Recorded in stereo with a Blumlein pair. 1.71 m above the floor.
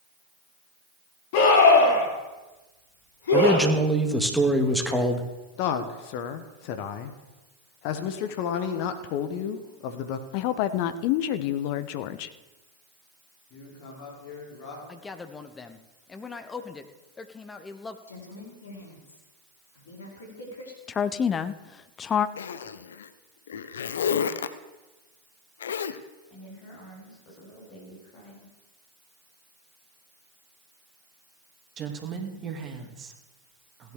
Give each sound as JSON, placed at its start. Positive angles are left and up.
{"t": 1.3, "sound": "a scream", "azimuth_deg": 50, "distance_m": 3.5}
{"t": 3.3, "sound": "a man speaking", "azimuth_deg": 0, "distance_m": 2.0}
{"t": 5.6, "sound": "a man speaking", "azimuth_deg": 45, "distance_m": 1.3}
{"t": 10.3, "sound": "a woman speaking", "azimuth_deg": 45, "distance_m": 0.9}
{"t": 13.5, "sound": "a man speaking", "azimuth_deg": 40, "distance_m": 6.0}
{"t": 14.9, "sound": "a man speaking", "azimuth_deg": 15, "distance_m": 1.1}
{"t": 18.1, "sound": "a woman speaking", "azimuth_deg": 65, "distance_m": 4.5}
{"t": 20.9, "sound": "a woman speaking", "azimuth_deg": 25, "distance_m": 0.8}
{"t": 22.4, "sound": "a zipper", "azimuth_deg": 65, "distance_m": 0.8}
{"t": 26.3, "sound": "a woman speaking", "azimuth_deg": 40, "distance_m": 8.5}
{"t": 31.8, "sound": "a woman speaking", "azimuth_deg": -30, "distance_m": 2.5}